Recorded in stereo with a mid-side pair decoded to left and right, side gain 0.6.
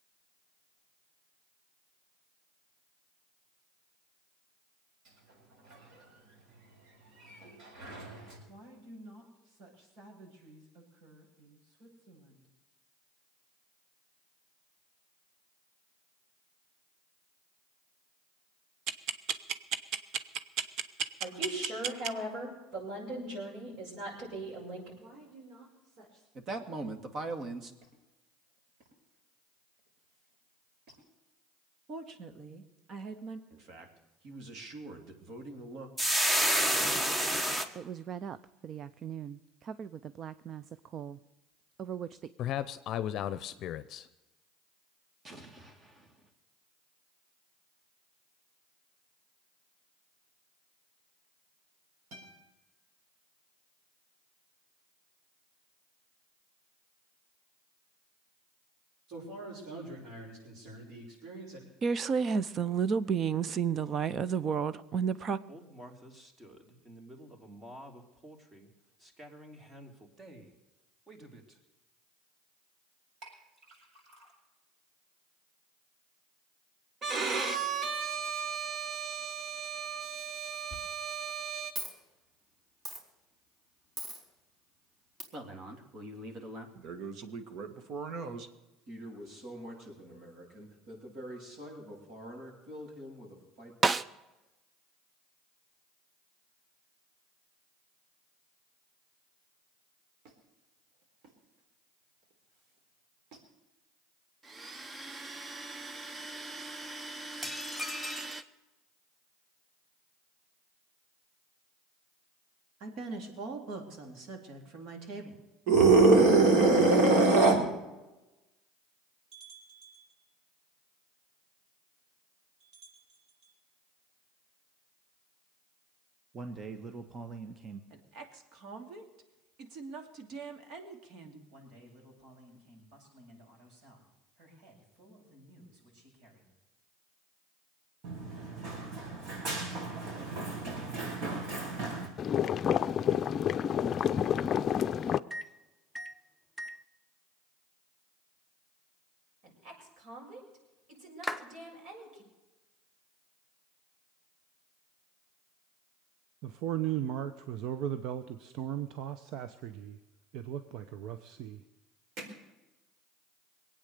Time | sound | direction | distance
5.0 | a sliding door | 60° right | 7 m
8.5 | a woman speaking | 70° right | 7.5 m
18.9 | ticking | 60° right | 0.9 m
21.2 | a woman speaking | 60° right | 7 m
25.0 | a woman speaking | 70° right | 4.5 m
26.4 | a man speaking | 45° right | 2 m
27.8 | a squeak | 65° right | 8 m
31.9 | a woman speaking | 50° right | 2.0 m
33.5 | a man speaking | 60° right | 3 m
36.0 | frying | 15° right | 1.5 m
37.8 | a woman speaking | 45° right | 0.5 m
42.4 | a man speaking | 55° left | 0.6 m
45.2 | an explosion | 25° right | 2.5 m
52.1 | a guitar | 70° right | 5.5 m
59.1 | a man speaking | 55° right | 6.5 m
61.8 | a woman speaking | 40° right | 0.8 m
65.5 | a man speaking | 25° right | 3.5 m
70.2 | a man speaking | 30° right | 3.5 m
73.2 | a clink | 55° right | 8 m
77.0 | a violin | 40° right | 1.6 m
80.7 | a dropped coin | 35° right | 4 m
85.3 | a man speaking | 50° right | 3.5 m
86.8 | a man speaking | 60° right | 1.9 m
88.9 | a man speaking | 65° right | 7.5 m
93.8 | a snare drum | 25° right | 0.6 m
100.2 | a squeak | 65° right | 4 m
104.4 | a blender | 20° right | 0.9 m
107.4 | dishes clattering | 5° right | 1.6 m
112.8 | a woman speaking | 60° right | 3.5 m
115.7 | a scream | 65° right | 4.5 m
119.3 | a bell | 65° right | 6 m
126.3 | a man speaking | 35° right | 1.3 m
127.9 | a woman speaking | 60° right | 2.5 m
131.5 | a man speaking | 70° right | 7.5 m
138.0 | running footsteps | 60° right | 5.5 m
142.2 | boiling | 40° left | 0.5 m
145.3 | a microwave | straight ahead | 0.7 m
149.4 | a woman speaking | 60° right | 6.5 m
151.2 | a clap | straight ahead | 1.1 m
156.4 | a man speaking | 65° right | 0.8 m
162.2 | hammering | 55° right | 4.5 m